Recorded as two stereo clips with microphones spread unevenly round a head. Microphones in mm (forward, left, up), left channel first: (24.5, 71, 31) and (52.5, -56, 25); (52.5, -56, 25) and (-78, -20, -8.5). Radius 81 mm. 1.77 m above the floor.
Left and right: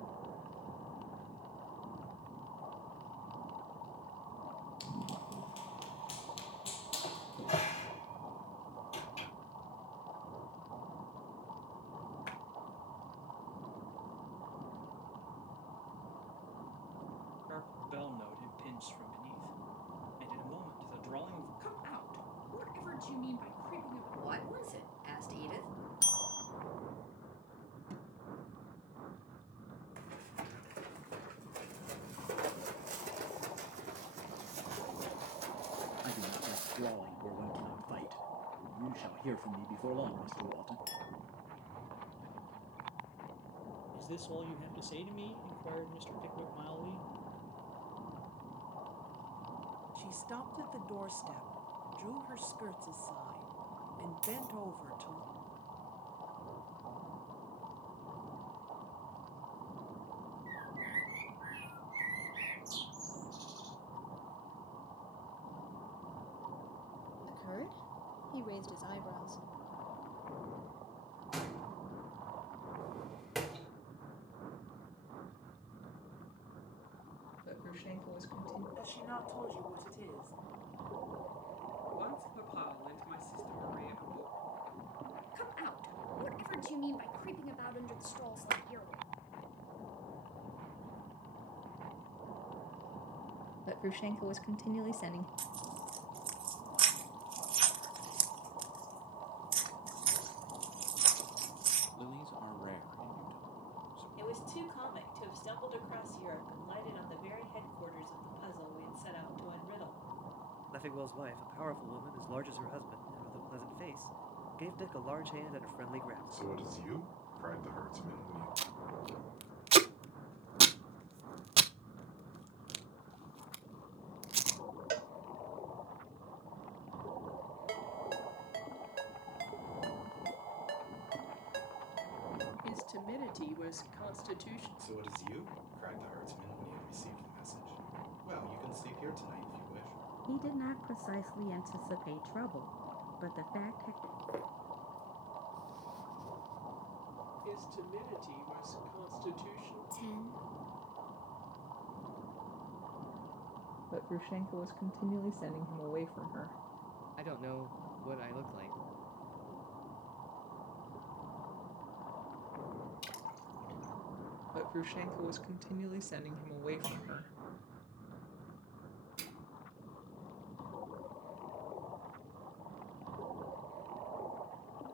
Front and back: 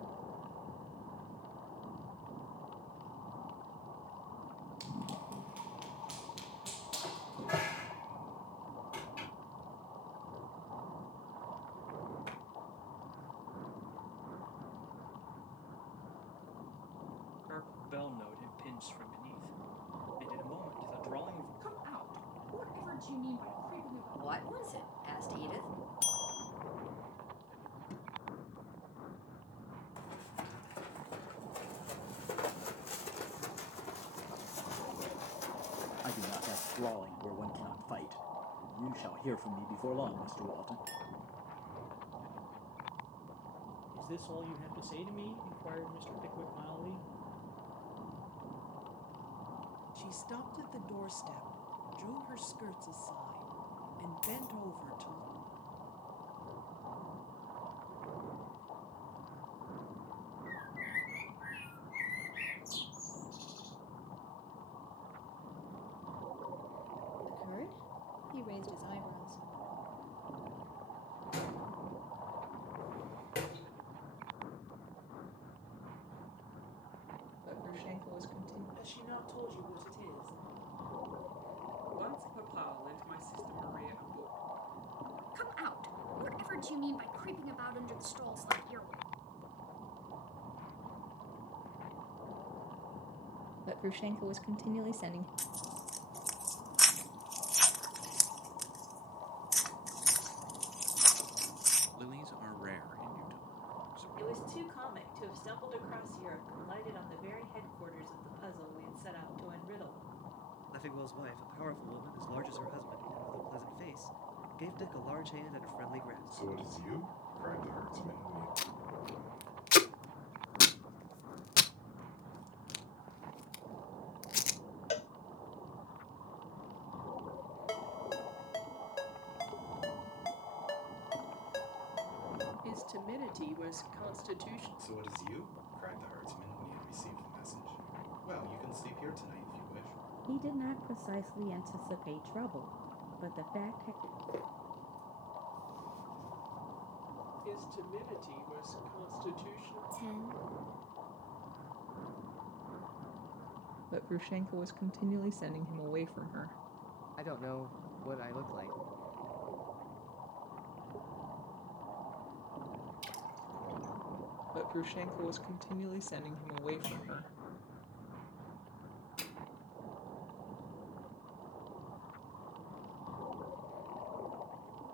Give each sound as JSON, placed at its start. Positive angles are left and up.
{"t": 4.8, "sound": "running footsteps", "azimuth_deg": 85, "distance_m": 2.0}
{"t": 7.0, "sound": "a cupboard door", "azimuth_deg": 65, "distance_m": 6.0}
{"t": 12.3, "sound": "a clap", "azimuth_deg": 105, "distance_m": 3.0}
{"t": 17.5, "sound": "a man speaking", "azimuth_deg": -40, "distance_m": 3.5}
{"t": 21.6, "sound": "a woman speaking", "azimuth_deg": 95, "distance_m": 2.5}
{"t": 24.2, "sound": "a woman speaking", "azimuth_deg": -60, "distance_m": 6.0}
{"t": 26.0, "sound": "a bell", "azimuth_deg": 40, "distance_m": 1.5}
{"t": 27.9, "sound": "a thud", "azimuth_deg": -35, "distance_m": 8.0}
{"t": 30.0, "sound": "running footsteps", "azimuth_deg": -65, "distance_m": 7.0}
{"t": 36.0, "sound": "a man speaking", "azimuth_deg": -85, "distance_m": 1.1}
{"t": 40.9, "sound": "a clink", "azimuth_deg": 85, "distance_m": 2.5}
{"t": 43.9, "sound": "a man speaking", "azimuth_deg": 65, "distance_m": 2.0}
{"t": 50.0, "sound": "a woman speaking", "azimuth_deg": 0, "distance_m": 1.7}
{"t": 54.2, "sound": "a dropped coin", "azimuth_deg": -15, "distance_m": 5.0}
{"t": 60.5, "sound": "a bird", "azimuth_deg": -20, "distance_m": 7.0}
{"t": 67.3, "sound": "a woman speaking", "azimuth_deg": 45, "distance_m": 1.2}
{"t": 71.3, "sound": "a door slam", "azimuth_deg": 10, "distance_m": 4.0}
{"t": 77.5, "sound": "a woman speaking", "azimuth_deg": 100, "distance_m": 3.0}
{"t": 78.8, "sound": "a woman speaking", "azimuth_deg": 30, "distance_m": 5.0}
{"t": 81.9, "sound": "a woman speaking", "azimuth_deg": 125, "distance_m": 4.0}
{"t": 85.3, "sound": "a woman speaking", "azimuth_deg": 145, "distance_m": 1.5}
{"t": 88.5, "sound": "a clap", "azimuth_deg": -70, "distance_m": 1.9}
{"t": 93.7, "sound": "a woman speaking", "azimuth_deg": 110, "distance_m": 1.0}
{"t": 95.4, "sound": "tearing paper", "azimuth_deg": -80, "distance_m": 1.5}
{"t": 102.0, "sound": "a man speaking", "azimuth_deg": 155, "distance_m": 0.9}
{"t": 104.2, "sound": "a woman speaking", "azimuth_deg": 65, "distance_m": 4.5}
{"t": 110.7, "sound": "a man speaking", "azimuth_deg": 0, "distance_m": 1.3}
{"t": 116.3, "sound": "a man speaking", "azimuth_deg": 0, "distance_m": 5.0}
{"t": 118.6, "sound": "tape being pulled", "azimuth_deg": -35, "distance_m": 1.2}
{"t": 124.9, "sound": "a cowbell", "azimuth_deg": -60, "distance_m": 0.5}
{"t": 127.7, "sound": "a ringtone", "azimuth_deg": -75, "distance_m": 2.5}
{"t": 132.6, "sound": "a woman speaking", "azimuth_deg": 125, "distance_m": 1.4}
{"t": 134.8, "sound": "a man speaking", "azimuth_deg": -40, "distance_m": 4.0}
{"t": 140.3, "sound": "a woman speaking", "azimuth_deg": 110, "distance_m": 0.7}
{"t": 144.0, "sound": "footsteps", "azimuth_deg": 30, "distance_m": 3.5}
{"t": 147.4, "sound": "a woman speaking", "azimuth_deg": -50, "distance_m": 7.0}
{"t": 149.9, "sound": "a woman speaking", "azimuth_deg": 80, "distance_m": 3.0}
{"t": 153.9, "sound": "a woman speaking", "azimuth_deg": 180, "distance_m": 0.5}
{"t": 157.2, "sound": "a man speaking", "azimuth_deg": -65, "distance_m": 0.6}
{"t": 163.0, "sound": "a splash", "azimuth_deg": 115, "distance_m": 4.0}
{"t": 164.5, "sound": "a woman speaking", "azimuth_deg": -55, "distance_m": 1.7}
{"t": 166.8, "sound": "a clunk", "azimuth_deg": -15, "distance_m": 3.0}
{"t": 169.2, "sound": "a microwave", "azimuth_deg": -95, "distance_m": 2.0}